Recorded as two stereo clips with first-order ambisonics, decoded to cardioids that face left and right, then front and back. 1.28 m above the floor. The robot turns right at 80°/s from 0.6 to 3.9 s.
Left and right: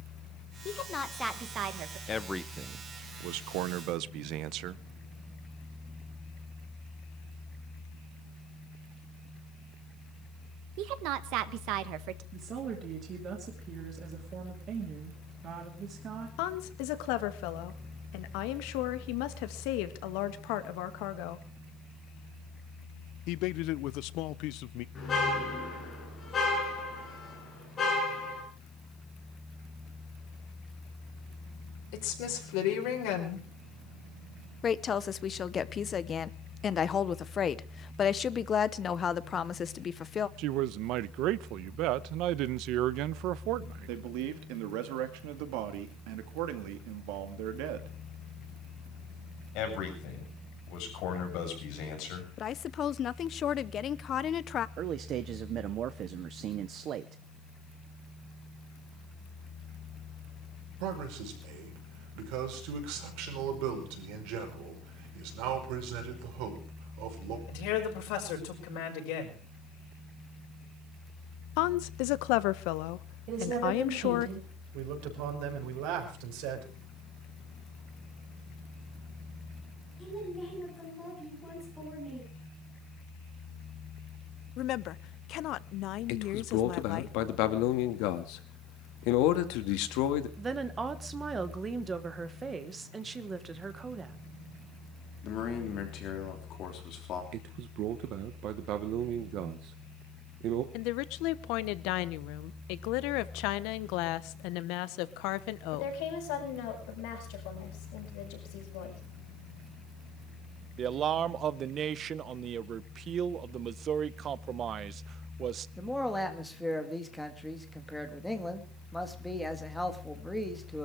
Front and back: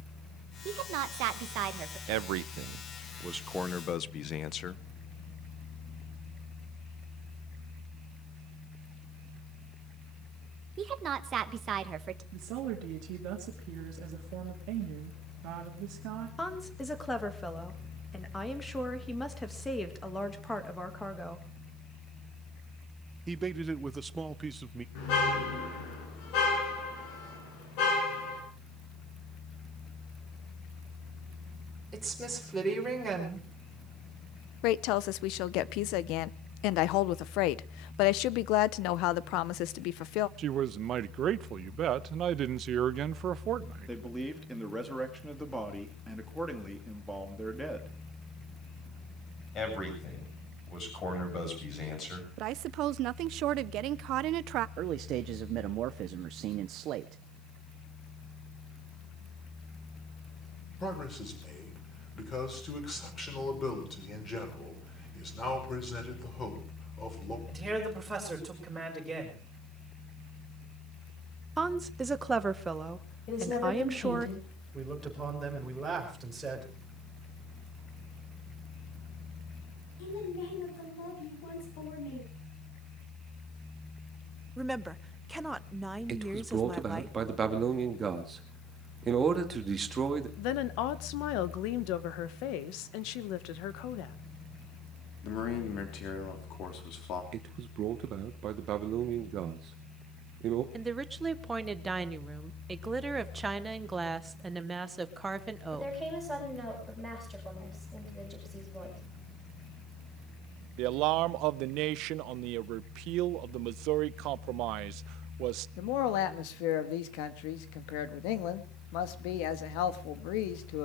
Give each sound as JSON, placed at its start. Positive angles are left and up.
{"t": 0.7, "sound": "a woman speaking", "azimuth_deg": 140, "distance_m": 1.3}
{"t": 2.1, "sound": "a man speaking", "azimuth_deg": 160, "distance_m": 0.6}
{"t": 10.8, "sound": "a woman speaking", "azimuth_deg": -120, "distance_m": 0.9}
{"t": 12.3, "sound": "a woman speaking", "azimuth_deg": -145, "distance_m": 2.5}
{"t": 16.4, "sound": "a woman speaking", "azimuth_deg": 85, "distance_m": 1.8}
{"t": 23.3, "sound": "a man speaking", "azimuth_deg": 105, "distance_m": 0.7}
{"t": 24.9, "sound": "a car horn", "azimuth_deg": 20, "distance_m": 8.0}
{"t": 31.9, "sound": "a woman speaking", "azimuth_deg": 100, "distance_m": 4.0}
{"t": 34.6, "sound": "a woman speaking", "azimuth_deg": 25, "distance_m": 0.7}
{"t": 40.4, "sound": "a man speaking", "azimuth_deg": -125, "distance_m": 0.7}
{"t": 43.9, "sound": "a man speaking", "azimuth_deg": -90, "distance_m": 2.0}
{"t": 49.5, "sound": "a man speaking", "azimuth_deg": 60, "distance_m": 7.5}
{"t": 52.4, "sound": "a woman speaking", "azimuth_deg": 145, "distance_m": 0.6}
{"t": 54.8, "sound": "a man speaking", "azimuth_deg": -135, "distance_m": 0.7}
{"t": 60.8, "sound": "a man speaking", "azimuth_deg": -70, "distance_m": 5.5}
{"t": 67.5, "sound": "a man speaking", "azimuth_deg": 95, "distance_m": 6.0}
{"t": 71.6, "sound": "a woman speaking", "azimuth_deg": 100, "distance_m": 0.7}
{"t": 73.3, "sound": "a woman speaking", "azimuth_deg": -50, "distance_m": 5.5}
{"t": 74.7, "sound": "a man speaking", "azimuth_deg": -95, "distance_m": 4.5}
{"t": 80.0, "sound": "a woman speaking", "azimuth_deg": 0, "distance_m": 10.0}
{"t": 84.6, "sound": "a woman speaking", "azimuth_deg": 95, "distance_m": 0.5}
{"t": 86.1, "sound": "a man speaking", "azimuth_deg": 110, "distance_m": 2.0}
{"t": 90.4, "sound": "a woman speaking", "azimuth_deg": -20, "distance_m": 1.3}
{"t": 95.2, "sound": "a man speaking", "azimuth_deg": 40, "distance_m": 3.5}
{"t": 97.3, "sound": "a man speaking", "azimuth_deg": -130, "distance_m": 1.1}
{"t": 100.7, "sound": "a woman speaking", "azimuth_deg": 105, "distance_m": 1.0}
{"t": 105.7, "sound": "a woman speaking", "azimuth_deg": 85, "distance_m": 6.5}
{"t": 110.8, "sound": "a man speaking", "azimuth_deg": -145, "distance_m": 0.6}
{"t": 115.8, "sound": "a man speaking", "azimuth_deg": 0, "distance_m": 1.8}